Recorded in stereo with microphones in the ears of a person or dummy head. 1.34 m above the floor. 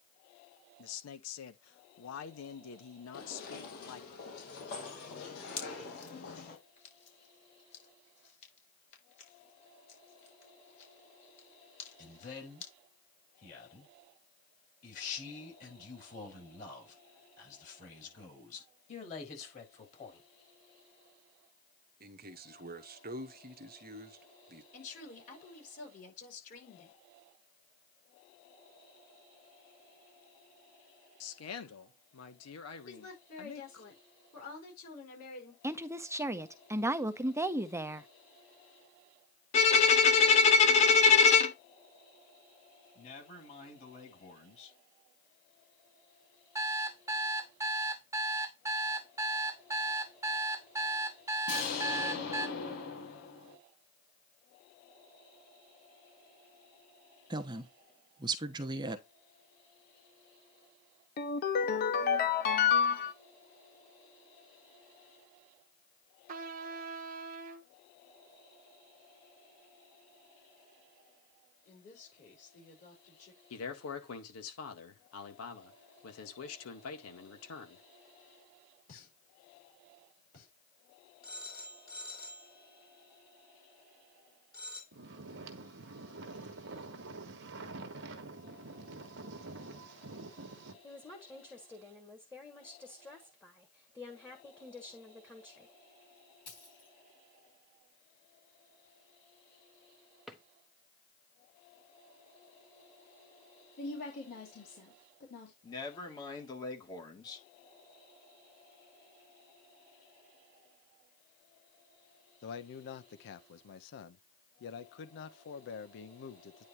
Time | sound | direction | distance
0.8 | a man speaking | 80° left | 1.0 m
3.1 | footsteps | 50° left (ahead or behind) | 3 m
5.6 | a pop | 40° left (ahead or behind) | 4 m
12.0 | a man speaking | 45° left (ahead or behind) | 6.5 m
18.9 | a man speaking | 40° left (ahead or behind) | 5 m
22.0 | a man speaking | 45° right (ahead or behind) | 0.9 m
24.7 | a woman speaking | 45° left (ahead or behind) | 4.5 m
31.2 | a man speaking | 80° left | 1.4 m
32.9 | a woman speaking | 50° left (ahead or behind) | 5.5 m
35.6 | a woman speaking | 15° right (ahead or behind) | 0.6 m
39.5 | a violin | 35° left (ahead or behind) | 0.6 m
43.0 | a man speaking | 35° left (ahead or behind) | 8 m
46.5 | an alarm clock | 15° right (ahead or behind) | 1.1 m
51.5 | an explosion | 65° left (ahead or behind) | 3.5 m
57.3 | a woman speaking | 25° right (ahead or behind) | 0.9 m
61.2 | a ringtone | 50° left (ahead or behind) | 1.0 m
66.3 | a trumpet | 50° right (ahead or behind) | 1.0 m
71.7 | a woman speaking | 45° left (ahead or behind) | 5 m
73.5 | a man speaking | 80° left | 1.8 m
78.9 | a pop | 50° left (ahead or behind) | 4.5 m
81.2 | a phone ringing | 25° left (ahead or behind) | 3.5 m
84.9 | snoring | 65° right (ahead or behind) | 1.3 m
90.8 | a woman speaking | 10° left (ahead or behind) | 1.5 m
96.5 | a dropped coin | 25° left (ahead or behind) | 3.5 m
100.3 | a drawer | centre (ahead or behind) | 1.0 m
103.8 | a woman speaking | 55° left (ahead or behind) | 3 m
105.6 | a man speaking | 20° left (ahead or behind) | 1.8 m
112.4 | a man speaking | 65° left (ahead or behind) | 0.7 m